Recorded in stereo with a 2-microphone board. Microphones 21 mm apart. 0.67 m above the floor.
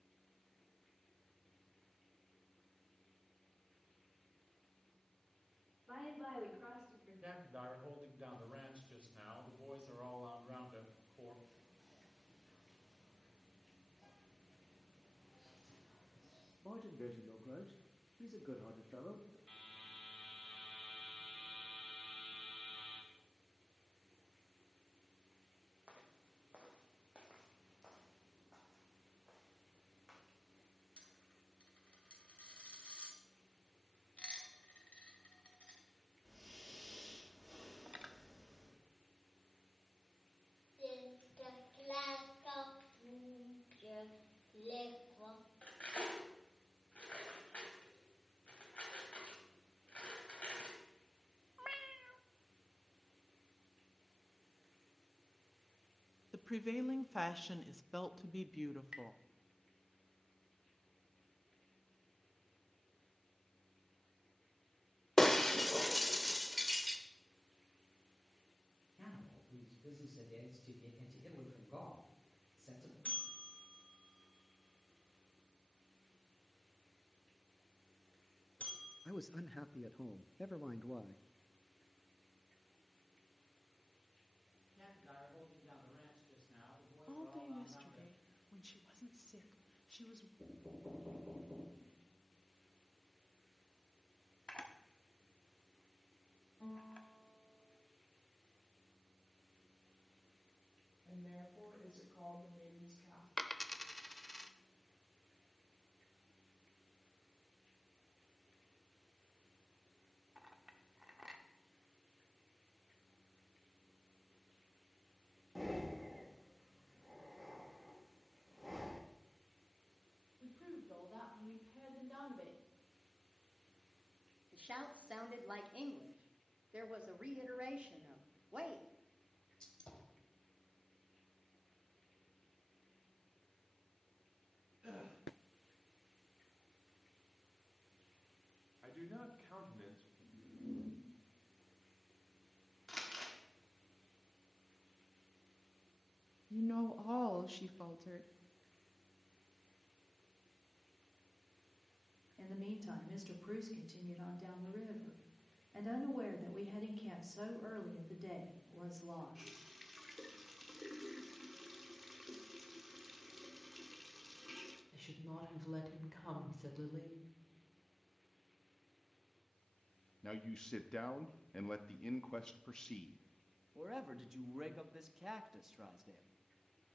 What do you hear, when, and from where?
5.9 s a woman speaking: 30° right (ahead or behind), 6.5 m
7.2 s a man speaking: 55° right (ahead or behind), 2 m
11.4 s whispering: 10° right (ahead or behind), 4 m
16.6 s a man speaking: 35° left (ahead or behind), 0.9 m
19.5 s a buzzer: 45° left (ahead or behind), 4 m
25.9 s footsteps: 75° right (ahead or behind), 2.5 m; by 30.7 s 5° right (ahead or behind), 3.5 m
31.0 s a dropped coin: 70° left (ahead or behind), 1.7 m
36.2 s breathing: 25° left (ahead or behind), 3 m
37.9 s cutlery clinking: 40° right (ahead or behind), 0.7 m
40.8 s singing: 70° left (ahead or behind), 2.5 m
45.6 s cutlery clinking: 70° left (ahead or behind), 2 m
51.6 s a cat meowing: 45° right (ahead or behind), 0.5 m
56.3 s a woman speaking: 5° left (ahead or behind), 0.6 m
58.9 s tapping: 55° right (ahead or behind), 0.9 m
65.2 s breaking glass: 20° left (ahead or behind), 1.1 m
69.0 s a man speaking: centre (ahead or behind), 2.5 m
73.0 s a bell: 60° left (ahead or behind), 5 m
79.0 s a man speaking: 20° left (ahead or behind), 0.5 m
84.8 s a man speaking: 60° right (ahead or behind), 6.5 m
87.1 s a woman speaking: 40° left (ahead or behind), 0.9 m
90.4 s knocking: 45° right (ahead or behind), 5 m
94.5 s a camera shutter: 45° left (ahead or behind), 1.1 m
96.6 s a guitar: 80° left, 3.5 m
101.0 s a woman speaking: 65° right (ahead or behind), 4 m
103.4 s a dropped coin: 35° left (ahead or behind), 0.6 m
110.3 s a clink: 35° right (ahead or behind), 1.1 m
115.5 s breathing: 5° right (ahead or behind), 1.0 m
120.4 s a woman speaking: 35° right (ahead or behind), 3.5 m
124.5 s a woman speaking: 60° right (ahead or behind), 1.3 m
129.6 s a gunshot: 45° left (ahead or behind), 1.8 m
134.8 s a gasp: 65° right (ahead or behind), 4.5 m
138.8 s a man speaking: 50° right (ahead or behind), 1.5 m
140.2 s a whoosh: 55° right (ahead or behind), 5 m
142.9 s crumpling: 40° left (ahead or behind), 1.7 m
146.5 s a woman speaking: 20° left (ahead or behind), 0.6 m
152.4 s a woman speaking: 20° right (ahead or behind), 2.0 m
159.3 s a running tap: 5° right (ahead or behind), 1.1 m
164.9 s a woman speaking: 10° left (ahead or behind), 2 m
170.2 s a man speaking: 35° left (ahead or behind), 0.6 m
173.8 s a man speaking: 20° right (ahead or behind), 0.9 m